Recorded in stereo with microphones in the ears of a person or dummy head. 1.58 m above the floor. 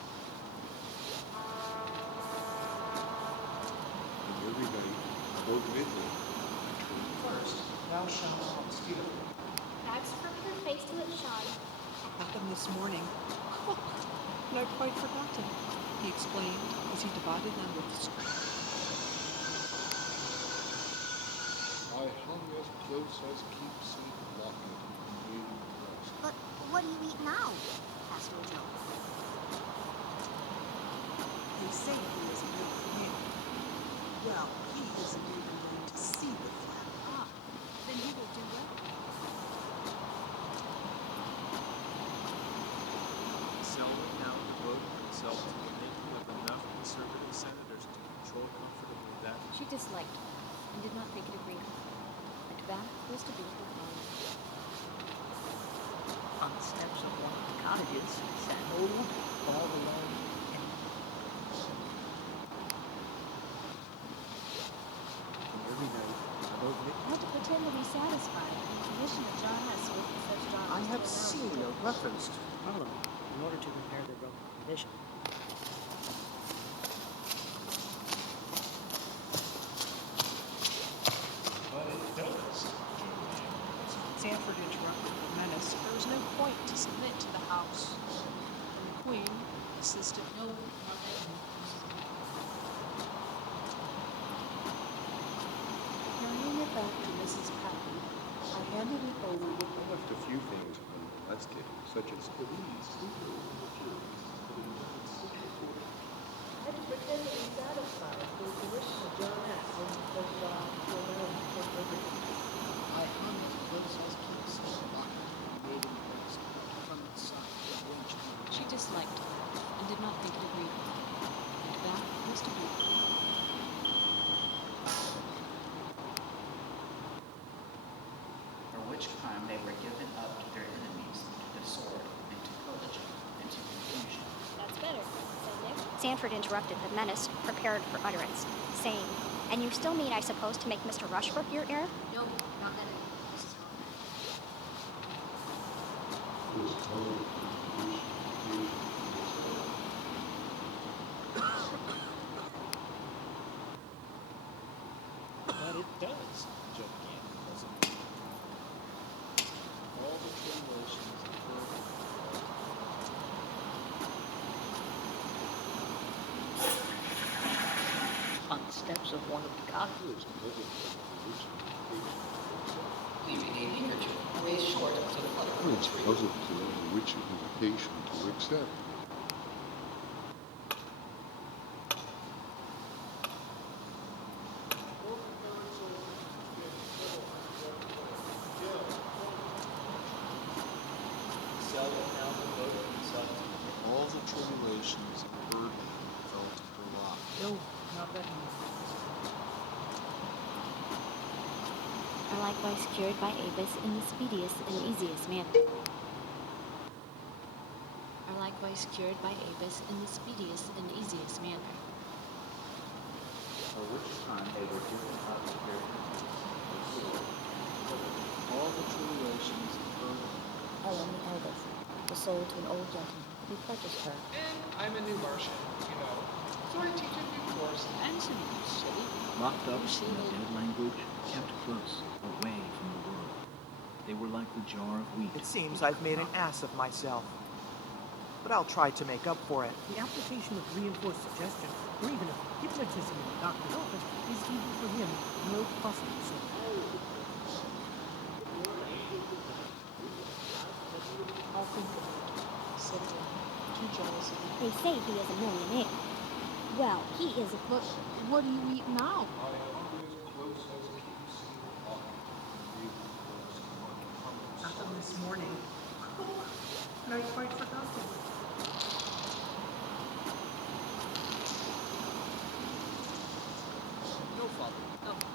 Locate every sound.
1.3 s a trumpet: 40° left (ahead or behind), 6.5 m
4.3 s a man speaking: 55° left (ahead or behind), 3.5 m
7.1 s a woman speaking: 50° left (ahead or behind), 8 m
9.8 s a woman speaking: 30° left (ahead or behind), 6.5 m
12.2 s a woman speaking: 30° right (ahead or behind), 1.2 m
18.2 s a scream: 25° left (ahead or behind), 8 m
21.9 s a man speaking: 40° left (ahead or behind), 3 m
26.2 s a woman speaking: 70° right (ahead or behind), 0.7 m
31.6 s a woman speaking: 70° left (ahead or behind), 2.5 m
37.0 s a woman speaking: 55° left (ahead or behind), 1.5 m
43.6 s a man speaking: 65° left (ahead or behind), 1.7 m
49.5 s a woman speaking: 10° left (ahead or behind), 2 m
56.4 s a man speaking: 50° left (ahead or behind), 1.5 m
65.5 s a man speaking: 55° right (ahead or behind), 0.7 m
67.0 s a woman speaking: 85° right, 1.1 m
70.7 s a man speaking: 20° left (ahead or behind), 2.5 m
72.5 s a man speaking: 40° left (ahead or behind), 0.7 m
75.2 s running footsteps: 20° right (ahead or behind), 6 m; by 81.6 s 45° left (ahead or behind), 4.5 m
81.7 s a man speaking: centre (ahead or behind), 8.5 m
84.2 s a woman speaking: 40° left (ahead or behind), 2 m
85.8 s a woman speaking: 85° right, 1.2 m
90.3 s a woman speaking: 30° right (ahead or behind), 8 m
96.2 s a woman speaking: 15° left (ahead or behind), 4 m
99.8 s a man speaking: 55° left (ahead or behind), 3 m
102.4 s a man speaking: 40° left (ahead or behind), 4 m
106.6 s a woman speaking: centre (ahead or behind), 6 m
112.9 s a man speaking: 60° left (ahead or behind), 2.5 m
118.5 s a woman speaking: 60° left (ahead or behind), 1.0 m
122.8 s an alarm: 10° right (ahead or behind), 1.4 m
124.9 s a snare drum: 60° right (ahead or behind), 1.1 m
128.7 s a man speaking: 10° right (ahead or behind), 9.5 m
134.6 s a woman speaking: 30° right (ahead or behind), 0.7 m
136.0 s a woman speaking: centre (ahead or behind), 0.5 m
142.1 s a woman speaking: 85° left, 6.5 m
146.4 s a man speaking: 45° left (ahead or behind), 9 m
151.3 s a cough: 20° right (ahead or behind), 0.8 m
155.6 s a man speaking: 35° left (ahead or behind), 1.5 m
157.8 s chopping: 50° left (ahead or behind), 1.4 m
160.0 s a man speaking: 40° left (ahead or behind), 3.5 m
166.6 s a toilet flushing: 10° left (ahead or behind), 1.3 m
168.5 s a man speaking: 5° left (ahead or behind), 2.5 m
170.0 s a man speaking: 35° right (ahead or behind), 6 m
173.2 s a man speaking: 30° right (ahead or behind), 7.5 m
175.6 s a man speaking: 55° left (ahead or behind), 0.8 m
180.7 s a clunk: 10° left (ahead or behind), 2.5 m
185.0 s a man speaking: 40° left (ahead or behind), 6 m
191.6 s a man speaking: 20° right (ahead or behind), 7.5 m
193.8 s a man speaking: 75° left (ahead or behind), 1.3 m
197.4 s a woman speaking: 5° right (ahead or behind), 1.2 m
202.3 s a woman speaking: 5° right (ahead or behind), 1.0 m
205.5 s a cowbell: 45° left (ahead or behind), 0.5 m
208.3 s a woman speaking: 60° right (ahead or behind), 1.8 m
213.7 s a man speaking: 40° left (ahead or behind), 4 m
218.5 s a man speaking: 25° right (ahead or behind), 2.5 m
220.8 s a woman speaking: 25° right (ahead or behind), 1.2 m
224.3 s a woman speaking: centre (ahead or behind), 6.5 m
228.0 s a man speaking: 65° left (ahead or behind), 0.9 m
229.3 s a man speaking: 5° right (ahead or behind), 1.1 m
235.3 s a man speaking: 15° left (ahead or behind), 0.9 m
239.9 s a man speaking: 15° right (ahead or behind), 1.0 m
246.5 s a man speaking: 20° right (ahead or behind), 7 m
251.5 s a woman speaking: 20° right (ahead or behind), 4 m
254.6 s a woman speaking: 25° left (ahead or behind), 0.7 m
257.7 s a woman speaking: 70° right (ahead or behind), 0.6 m
259.4 s a man speaking: 35° left (ahead or behind), 9 m
264.6 s a woman speaking: 15° left (ahead or behind), 8.5 m
268.6 s a dropped coin: 60° left (ahead or behind), 8 m
274.3 s a man speaking: 30° left (ahead or behind), 1.0 m